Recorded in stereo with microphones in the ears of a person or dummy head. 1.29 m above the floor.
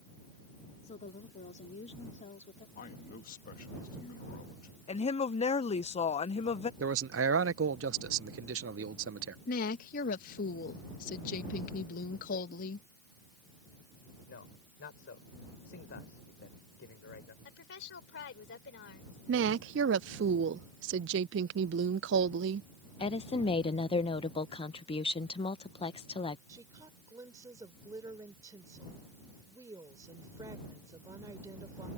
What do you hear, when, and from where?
0.8 s a woman speaking: 40° left (ahead or behind)
2.8 s a man speaking: 50° left (ahead or behind)
4.9 s a woman speaking: 35° left (ahead or behind)
6.8 s a man speaking: 75° right (ahead or behind)
9.5 s a woman speaking: 55° left (ahead or behind)
14.3 s a man speaking: 65° left (ahead or behind)
17.4 s a woman speaking: 70° left (ahead or behind)
19.3 s a woman speaking: 70° right (ahead or behind)
23.0 s a woman speaking: 25° left (ahead or behind)
26.5 s a woman speaking: 20° right (ahead or behind)